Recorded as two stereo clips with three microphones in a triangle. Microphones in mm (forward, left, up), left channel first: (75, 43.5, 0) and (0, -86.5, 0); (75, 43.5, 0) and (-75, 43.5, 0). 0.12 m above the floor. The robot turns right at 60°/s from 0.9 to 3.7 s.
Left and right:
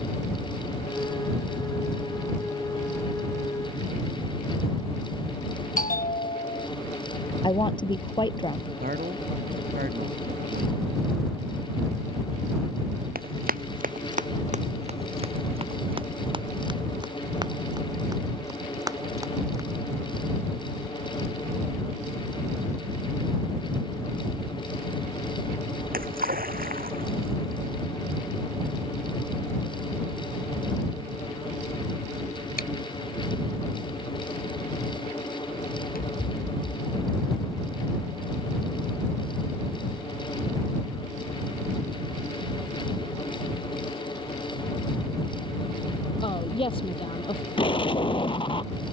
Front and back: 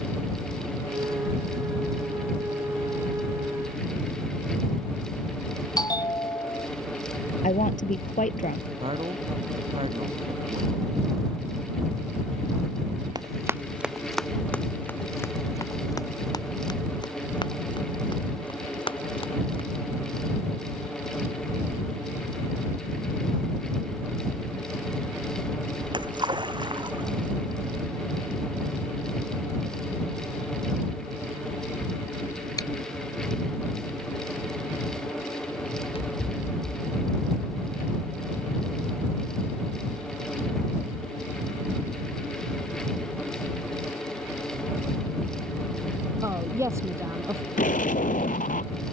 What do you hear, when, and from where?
5.8 s a bell: 60° left
7.4 s a woman speaking: 5° left
8.8 s a man speaking: 130° right
13.2 s running footsteps: 120° right; by 19.6 s 55° right
25.8 s a splash: 125° right
32.6 s chewing: 65° left
35.7 s running footsteps: 60° left; by 40.0 s 25° right
46.2 s a woman speaking: 110° left
47.6 s an explosion: 10° left